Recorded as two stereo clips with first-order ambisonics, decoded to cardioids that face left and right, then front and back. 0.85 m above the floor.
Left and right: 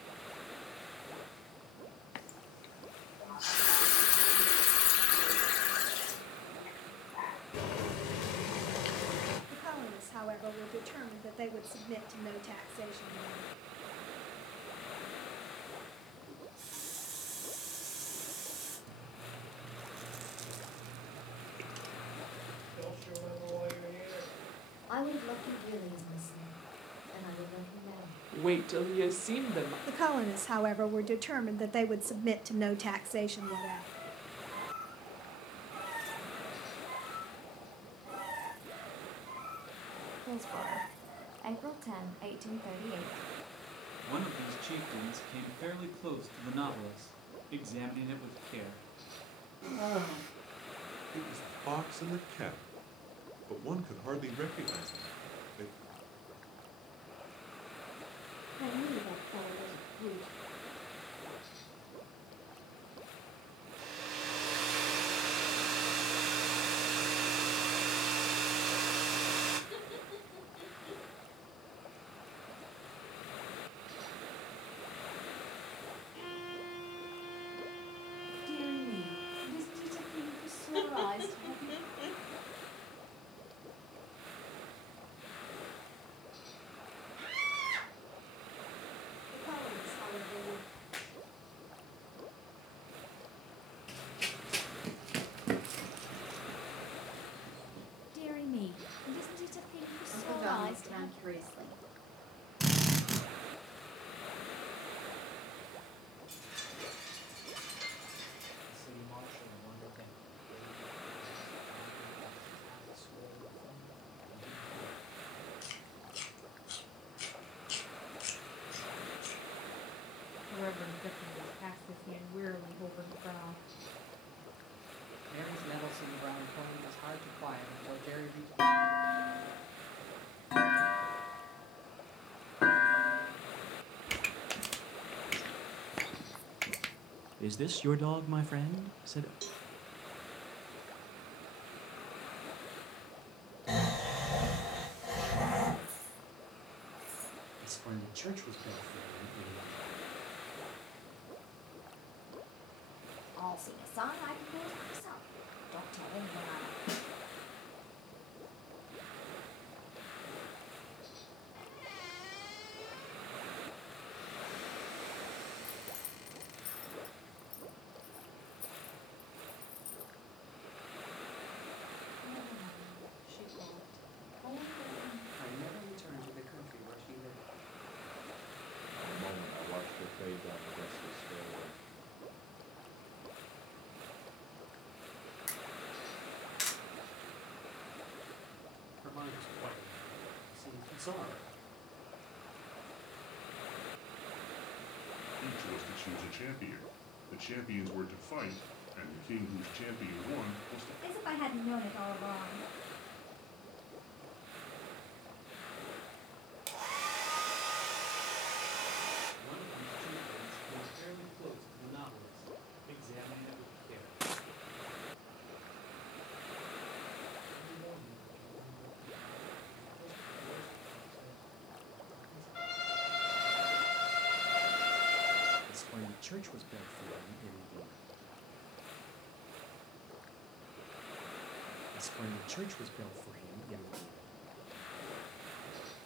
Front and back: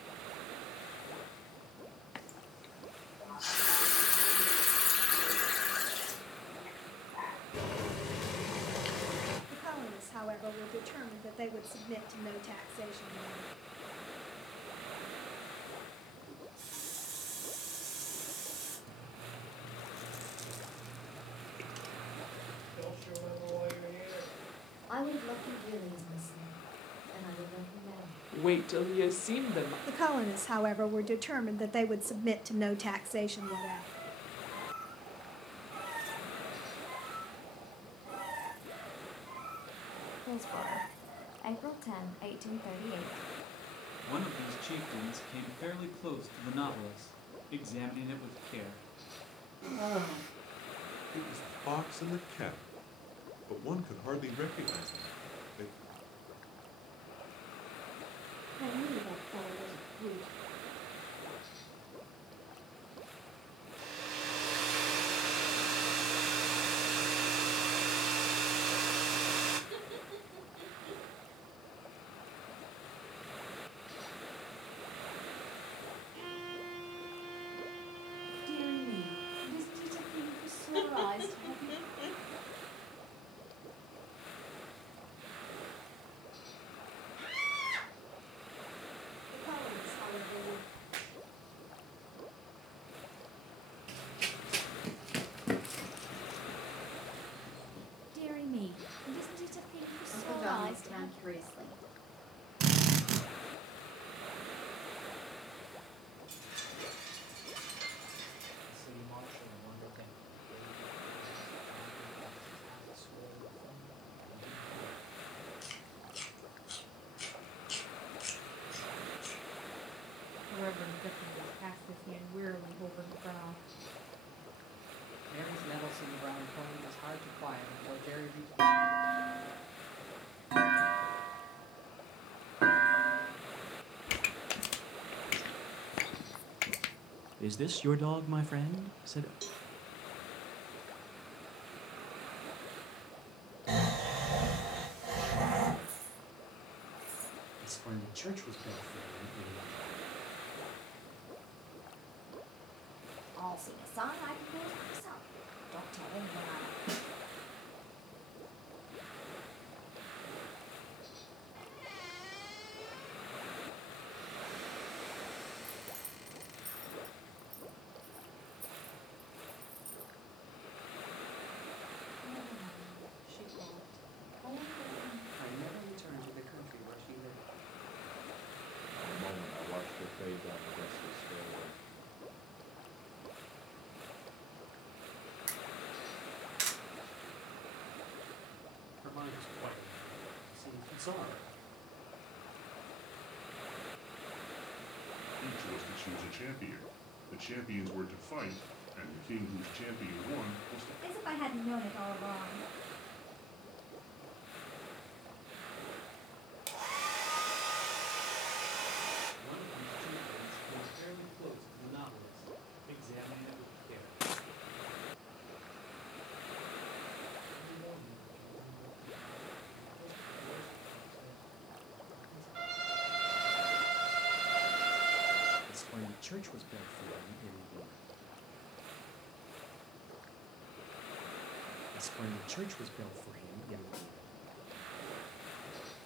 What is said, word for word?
The colonists, however, were determined that they would submit to no taxation. I would love you really as my son, and I would love you now. Wait till he has seen them. The colonists, however, were determined that they would submit to no taxation whatever. Hillsborough, April tenth, eighteen thirty-eight. One of these chieftains came fairly close to the Nautilus, examining it with care. Ah, it was the fox and the cat. But one could hardly recognize them. They... I knew that fellow was a brute. Dear me, isn't it a thing for sore eyes to have you? Curiously. City Marshal wondered that Reverend Griffin passed his hand wearily over the brow. Mary's meddlesome brown pony was hard to quiet before Jerry reached the Is this your dog, my friend? Said It's when the church was built for him. I'll sing a song I can build myself. Don't tell anyone I know. Sorry. He chose to choose a champion. The champions were to fight, and the king whose champion won was to... As if I hadn't known it all along. One of these champions came fairly close to the Nautilus, examining it with care. When the church was built for him in the It's when the church was built for him in the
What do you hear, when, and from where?
2.1 s a running tap: 70° left, 0.5 m
7.5 s boiling: 65° left, 1.3 m
9.5 s a woman speaking: 120° right, 1.2 m
16.3 s a running tap: 140° right, 2.5 m
18.9 s chewing: 120° right, 0.6 m
22.8 s a man speaking: 145° right, 3 m
24.9 s a woman speaking: 80° left, 2.0 m
28.3 s a woman speaking: 35° right, 0.8 m
29.9 s a woman speaking: 110° right, 0.6 m
33.4 s a squeak: 140° right, 4.5 m
40.3 s a woman speaking: 30° right, 1.1 m
44.1 s a man speaking: 50° right, 1.6 m
49.6 s a cough: 130° right, 1.4 m
51.1 s a man speaking: 40° right, 0.9 m
54.7 s a dropped coin: 160° left, 0.6 m
58.6 s a woman speaking: 125° left, 1.2 m
63.8 s a hair dryer: 135° right, 1.1 m
69.7 s laughter: 155° left, 1.4 m
76.1 s a violin: 145° left, 3 m
78.5 s a woman speaking: 175° left, 2 m
80.7 s laughter: 40° left, 1.0 m
87.2 s a scream: 105° right, 1.3 m
89.3 s a woman speaking: 175° right, 3 m
90.7 s a crack: 170° left, 0.6 m
93.9 s running footsteps: 165° left, 1.0 m; by 97.9 s 60° right, 2 m
98.1 s a woman speaking: 120° left, 0.8 m
100.1 s a woman speaking: 90° right, 2.5 m
102.6 s a drill: 170° right, 0.7 m
106.3 s a chime: 160° right, 4 m
108.7 s a man speaking: 175° right, 3.5 m
115.6 s chewing: 70° left, 1.9 m
120.5 s a woman speaking: 150° left, 1.2 m
125.3 s a man speaking: 120° right, 1.6 m
128.6 s a clunk: 140° left, 1.2 m
134.1 s a pop: 10° right, 0.5 m
137.4 s a man speaking: 125° right, 0.5 m
139.4 s a cowbell: 125° right, 0.8 m
143.7 s snoring: 170° left, 3.5 m
145.8 s keys jangling: 155° right, 2 m
147.6 s a man speaking: 95° right, 2 m
153.4 s a woman speaking: 120° left, 1.9 m
156.9 s a snare drum: 120° left, 2.0 m
161.5 s a squeak: 80° left, 0.9 m
165.6 s keys jangling: 105° left, 1.0 m
172.2 s a woman speaking: 115° left, 2.5 m
175.4 s a man speaking: straight behind, 1.6 m
179.0 s a man speaking: 105° right, 0.8 m
185.5 s a camera shutter: 165° left, 2.5 m
189.0 s a man speaking: 155° right, 2 m
195.4 s a man speaking: 100° left, 1.9 m
201.0 s a woman speaking: 95° left, 1.3 m
206.7 s a hair dryer: 130° right, 1.1 m
209.4 s a man speaking: 130° right, 3 m
214.2 s crushing: 15° right, 0.5 m
217.5 s a man speaking: 110° right, 2.5 m
222.6 s a violin: 135° left, 2 m
225.7 s a man speaking: 65° right, 0.7 m
231.9 s a man speaking: 155° right, 0.8 m
233.9 s a snare drum: 35° right, 0.9 m